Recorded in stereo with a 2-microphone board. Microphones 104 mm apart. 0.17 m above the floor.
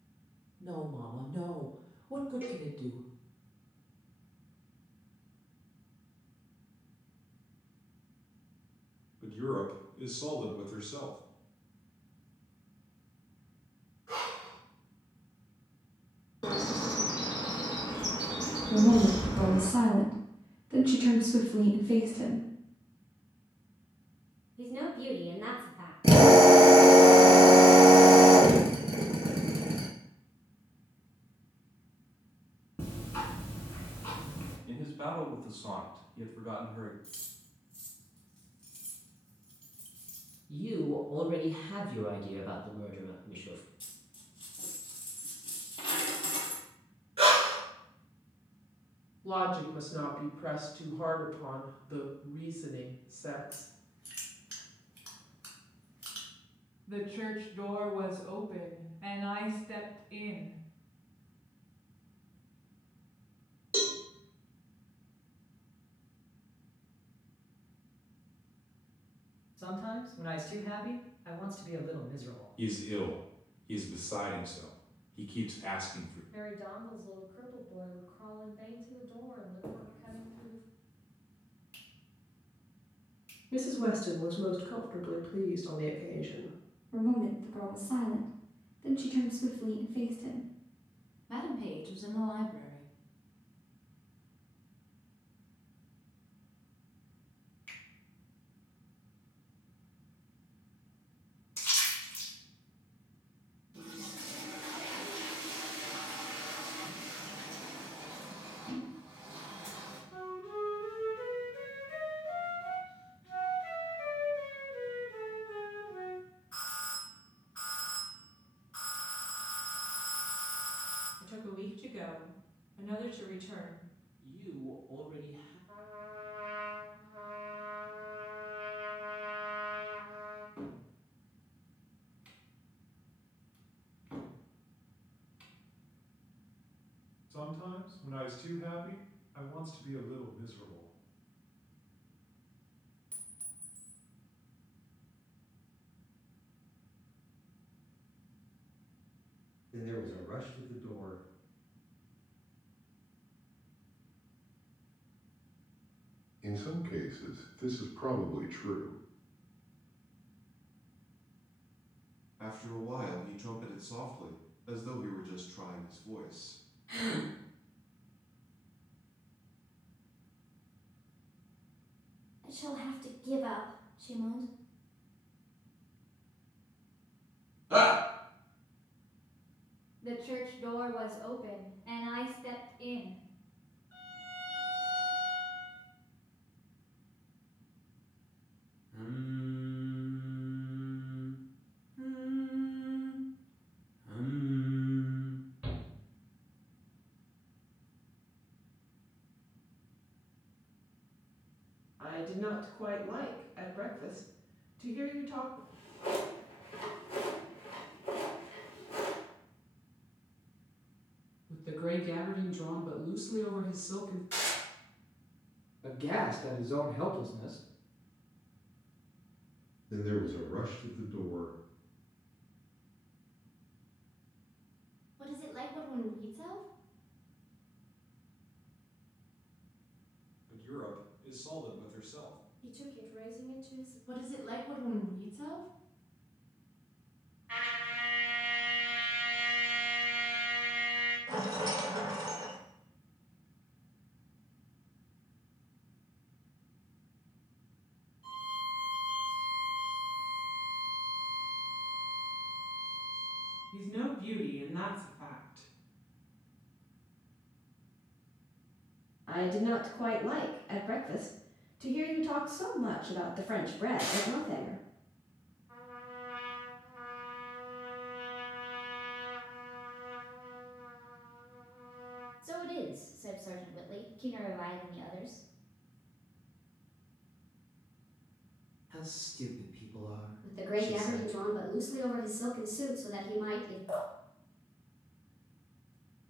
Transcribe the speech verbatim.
No, Mama, no. What good can it do? But Europe is solid with herself. For a moment, Pearl was silent. Then she turned swiftly and faced him. He's no beauty, and that's a fact. In his battle with the sonnet, he had forgotten her. You already have your idea about the murderer, Mishov. Logic must not be pressed too hard upon the reasoning sex. The church door was open, and I stepped in. Sometimes, when I was too happy, I wants to be a little miserable. He's ill. He's beside himself. He keeps asking for... Harry Donald's little crippled boy would crawl in vain to the door and look for cutting through. Missus Weston was most comfortably pleased on the occasion. For a moment, the girl was silent. Then she turned swiftly and faced him. Madam Page was in the library. Took a week to go, another to return. You already have... Sometimes, when I was too happy, I wants to be a little miserable. Then there was a rush to the door. In some cases, this is probably true. After a while, he trumpeted softly, as though he were just trying his voice. I shall have to give up, she moaned. Ah! The church door was open, and I stepped in. Hmm. Hmm. Hmm. I did not quite like, at breakfast, to hear you talk. The grey gabardine drawn but loosely over his silken... Aghast at his own helplessness. Then there was a rush to the door. What is it like when one reads out? But Europe is solid with herself. He took it, raising it to his... What is it like when one reads out? He's no beauty, and that's a fact. I did not quite like, at breakfast, to hear you talk so much about the French bread at Northanger. So it is, said Sergeant Whitley, keener of eye than the others. How stupid people are. With the grey gabardine drawn but loosely over his silken suit so that he might...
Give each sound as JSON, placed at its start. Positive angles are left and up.
{"t": 0.6, "sound": "a woman speaking", "side_deg": -20, "distance_m": 1.7}
{"t": 2.4, "sound": "a cowbell", "side_deg": -15, "distance_m": 0.8}
{"t": 9.2, "sound": "a man speaking", "side_deg": 5, "distance_m": 1.1}
{"t": 14.1, "sound": "breathing", "side_deg": 35, "distance_m": 1.1}
{"t": 16.4, "sound": "a bird", "side_deg": 40, "distance_m": 0.6}
{"t": 18.7, "sound": "a woman speaking", "side_deg": -15, "distance_m": 1.5}
{"t": 24.6, "sound": "a woman speaking", "side_deg": -20, "distance_m": 1.1}
{"t": 26.0, "sound": "a drill", "side_deg": -60, "distance_m": 0.7}
{"t": 32.8, "sound": "ticking", "side_deg": 25, "distance_m": 0.9}
{"t": 34.7, "sound": "a man speaking", "side_deg": -30, "distance_m": 1.1}
{"t": 37.0, "sound": "keys jangling", "side_deg": 10, "distance_m": 0.7}
{"t": 40.5, "sound": "a woman speaking", "side_deg": -15, "distance_m": 1.6}
{"t": 43.8, "sound": "a dropped coin", "side_deg": 55, "distance_m": 0.9}
{"t": 47.2, "sound": "breathing", "side_deg": -70, "distance_m": 0.5}
{"t": 49.2, "sound": "a woman speaking", "side_deg": 20, "distance_m": 1.5}
{"t": 53.5, "sound": "crushing", "side_deg": -20, "distance_m": 1.3}
{"t": 56.9, "sound": "a woman speaking", "side_deg": -20, "distance_m": 2.0}
{"t": 63.7, "sound": "a cowbell", "side_deg": -20, "distance_m": 0.7}
{"t": 69.6, "sound": "a man speaking", "side_deg": 20, "distance_m": 1.5}
{"t": 72.6, "sound": "a man speaking", "side_deg": 15, "distance_m": 1.0}
{"t": 76.3, "sound": "a woman speaking", "side_deg": -20, "distance_m": 1.0}
{"t": 79.6, "sound": "a finger snap", "side_deg": 25, "distance_m": 1.1}
{"t": 83.5, "sound": "a woman speaking", "side_deg": 10, "distance_m": 1.1}
{"t": 86.9, "sound": "a woman speaking", "side_deg": 20, "distance_m": 1.2}
{"t": 91.3, "sound": "a woman speaking", "side_deg": 5, "distance_m": 1.2}
{"t": 97.7, "sound": "a finger snap", "side_deg": 20, "distance_m": 1.5}
{"t": 101.6, "sound": "a splash", "side_deg": 25, "distance_m": 0.8}
{"t": 103.7, "sound": "a toilet flushing", "side_deg": -15, "distance_m": 1.6}
{"t": 110.1, "sound": "a flute", "side_deg": 10, "distance_m": 1.4}
{"t": 116.5, "sound": "a doorbell", "side_deg": 15, "distance_m": 2.0}
{"t": 121.2, "sound": "a woman speaking", "side_deg": -10, "distance_m": 1.2}
{"t": 124.2, "sound": "a woman speaking", "side_deg": 15, "distance_m": 1.4}
{"t": 125.7, "sound": "a trumpet", "side_deg": -60, "distance_m": 0.7}
{"t": 130.6, "sound": "a cupboard door", "side_deg": -10, "distance_m": 0.6}
{"t": 137.3, "sound": "a man speaking", "side_deg": 15, "distance_m": 1.5}
{"t": 143.1, "sound": "a clink", "side_deg": 15, "distance_m": 0.6}
{"t": 149.7, "sound": "a man speaking", "side_deg": 10, "distance_m": 1.8}
{"t": 156.4, "sound": "a man speaking", "side_deg": -10, "distance_m": 1.1}
{"t": 162.4, "sound": "a man speaking", "side_deg": -10, "distance_m": 1.5}
{"t": 166.9, "sound": "a gasp", "side_deg": 30, "distance_m": 1.6}
{"t": 172.4, "sound": "a woman speaking", "side_deg": -10, "distance_m": 1.7}
{"t": 177.7, "sound": "a shout", "side_deg": -20, "distance_m": 1.3}
{"t": 180.0, "sound": "a woman speaking", "side_deg": 10, "distance_m": 1.4}
{"t": 183.9, "sound": "a violin", "side_deg": 20, "distance_m": 0.9}
{"t": 188.9, "sound": "singing", "side_deg": -20, "distance_m": 1.8}
{"t": 195.6, "sound": "a shout", "side_deg": -15, "distance_m": 1.5}
{"t": 202.0, "sound": "a woman speaking", "side_deg": -15, "distance_m": 1.4}
{"t": 205.6, "sound": "a drawer", "side_deg": 75, "distance_m": 0.9}
{"t": 211.5, "sound": "a woman speaking", "side_deg": 25, "distance_m": 1.4}
{"t": 214.3, "sound": "dishes clattering", "side_deg": 25, "distance_m": 1.7}
{"t": 215.8, "sound": "a man speaking", "side_deg": 0, "distance_m": 1.3}
{"t": 219.9, "sound": "a man speaking", "side_deg": 40, "distance_m": 1.5}
{"t": 225.2, "sound": "a woman speaking", "side_deg": 5, "distance_m": 1.8}
{"t": 230.5, "sound": "a man speaking", "side_deg": -10, "distance_m": 1.0}
{"t": 232.6, "sound": "a woman speaking", "side_deg": -20, "distance_m": 1.6}
{"t": 234.1, "sound": "a woman speaking", "side_deg": 20, "distance_m": 1.8}
{"t": 237.5, "sound": "a trumpet", "side_deg": -15, "distance_m": 0.7}
{"t": 241.3, "sound": "a rattle", "side_deg": -45, "distance_m": 0.6}
{"t": 248.2, "sound": "a violin", "side_deg": 55, "distance_m": 0.8}
{"t": 253.7, "sound": "a woman speaking", "side_deg": 15, "distance_m": 1.9}
{"t": 259.3, "sound": "a woman speaking", "side_deg": 10, "distance_m": 1.4}
{"t": 264.0, "sound": "dishes clattering", "side_deg": -20, "distance_m": 0.9}
{"t": 265.7, "sound": "a trumpet", "side_deg": -15, "distance_m": 1.5}
{"t": 272.4, "sound": "a woman speaking", "side_deg": 20, "distance_m": 1.2}
{"t": 278.9, "sound": "a man speaking", "side_deg": -20, "distance_m": 1.5}
{"t": 280.4, "sound": "a woman speaking", "side_deg": -30, "distance_m": 1.4}
{"t": 283.9, "sound": "dripping", "side_deg": 45, "distance_m": 1.2}